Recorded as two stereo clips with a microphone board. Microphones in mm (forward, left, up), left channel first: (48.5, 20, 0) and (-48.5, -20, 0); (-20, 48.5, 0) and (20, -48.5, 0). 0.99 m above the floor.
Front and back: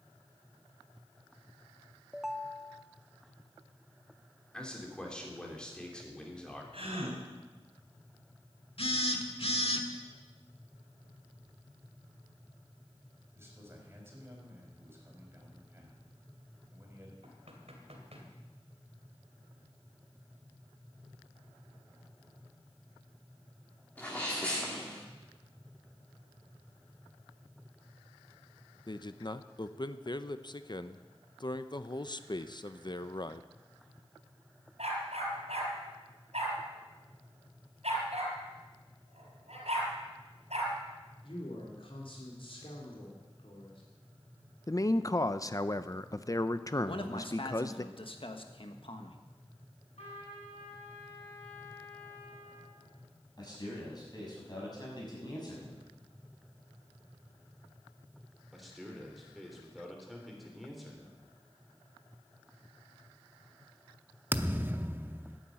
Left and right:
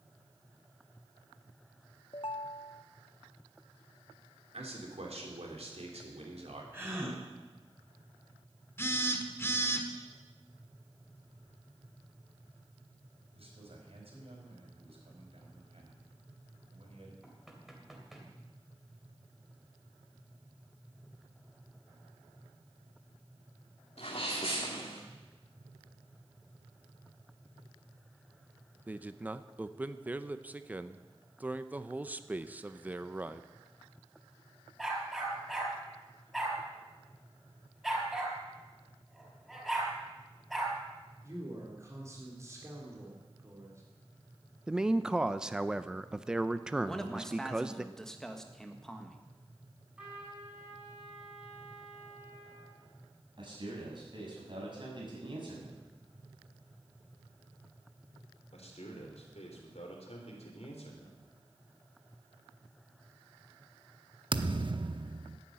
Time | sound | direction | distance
2.1 | a ringtone | 115° left | 0.6 m
4.5 | a man speaking | 60° right | 3 m
6.7 | a gasp | 135° right | 5 m
8.8 | a phone buzzing | 45° left | 1.4 m
13.3 | a man speaking | 90° right | 4.5 m
17.2 | knocking | 155° right | 2.5 m
24.0 | a sneeze | 95° left | 1.9 m
28.9 | a man speaking | straight ahead | 0.6 m
34.8 | a dog barking | 155° right | 5.5 m
41.2 | a man speaking | 5° right | 3.5 m
44.7 | a man speaking | 10° left | 0.5 m
46.8 | a man speaking | 25° left | 1.5 m
50.0 | a trumpet | 10° left | 9.5 m
53.4 | a man speaking | 25° right | 6.5 m
58.5 | a man speaking | 115° left | 3.5 m
64.3 | a thud | 90° right | 0.6 m